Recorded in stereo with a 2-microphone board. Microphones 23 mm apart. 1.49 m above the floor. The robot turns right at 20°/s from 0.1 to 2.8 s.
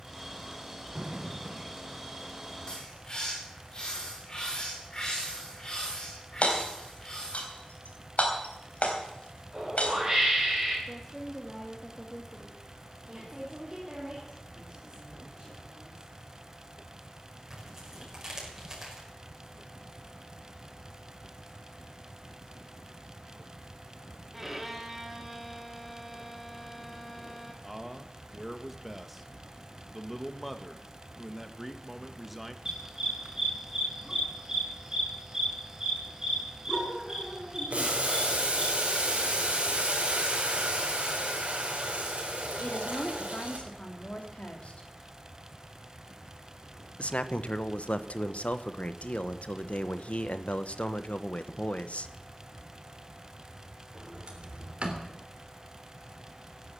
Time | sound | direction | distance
0.9 | an explosion | 25° right (ahead or behind) | 0.9 m
2.7 | a bird | 35° left (ahead or behind) | 6.5 m
6.4 | hammering | 75° left (ahead or behind) | 3.5 m
9.5 | a whoosh | 10° right (ahead or behind) | 9 m
10.9 | a woman speaking | 10° right (ahead or behind) | 2.0 m
13.0 | a woman speaking | 20° right (ahead or behind) | 4.5 m
17.5 | tearing paper | 25° right (ahead or behind) | 6 m
24.3 | a violin | 15° right (ahead or behind) | 2 m
27.6 | a man speaking | 10° right (ahead or behind) | 1.6 m
32.6 | a dog barking | 35° right (ahead or behind) | 7 m
37.7 | boiling | 65° right (ahead or behind) | 4 m
42.6 | a woman speaking | 70° left (ahead or behind) | 3.5 m
47.0 | a man speaking | 75° left (ahead or behind) | 1.0 m
53.9 | a sliding door | 55° right (ahead or behind) | 3 m